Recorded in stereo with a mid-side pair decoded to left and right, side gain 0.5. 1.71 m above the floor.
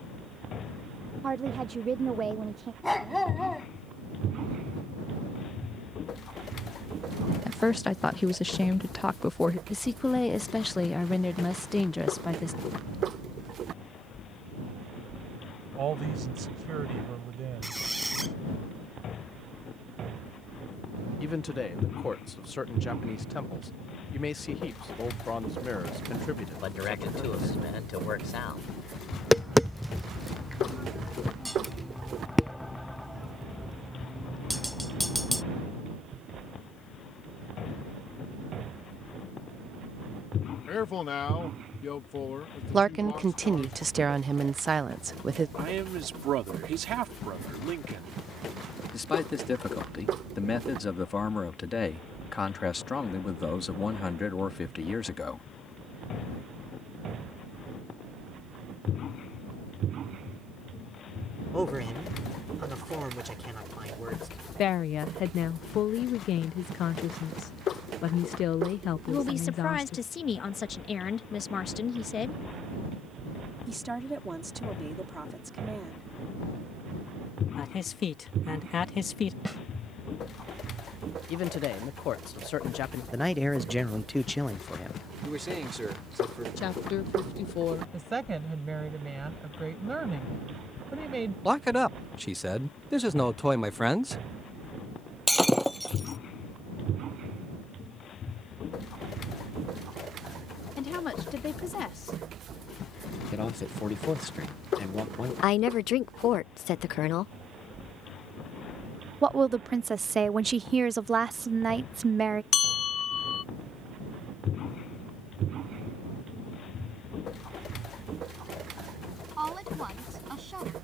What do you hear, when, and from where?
1.2 s a woman speaking: 35° right
2.8 s a dog barking: 10° left
7.5 s a woman speaking: 15° left
9.7 s a woman speaking: 15° left
15.8 s a man speaking: 55° right
17.6 s a squeak: 5° right
21.2 s a man speaking: 30° left
26.6 s a man speaking: 65° left
29.1 s tapping: 5° left
40.7 s a man speaking: 50° left
42.7 s a woman speaking: 35° right
45.6 s a man speaking: 65° right
48.9 s a man speaking: 35° left
61.5 s a man speaking: 10° right
64.6 s a woman speaking: 65° left
69.1 s a woman speaking: 45° left
73.7 s a woman speaking: 20° right
77.6 s a man speaking: 45° left
79.5 s a snare drum: straight ahead
81.3 s a man speaking: 70° left
83.1 s a man speaking: 10° left
85.2 s a man speaking: 15° right
86.6 s a woman speaking: 70° left
87.9 s a woman speaking: 25° right
91.5 s a man speaking: straight ahead
95.3 s breaking glass: 5° left
100.8 s a woman speaking: 50° left
103.3 s a man speaking: 35° left
105.4 s a woman speaking: 70° left
109.2 s a woman speaking: 35° right
112.5 s a bell: 50° left
119.4 s a woman speaking: 25° right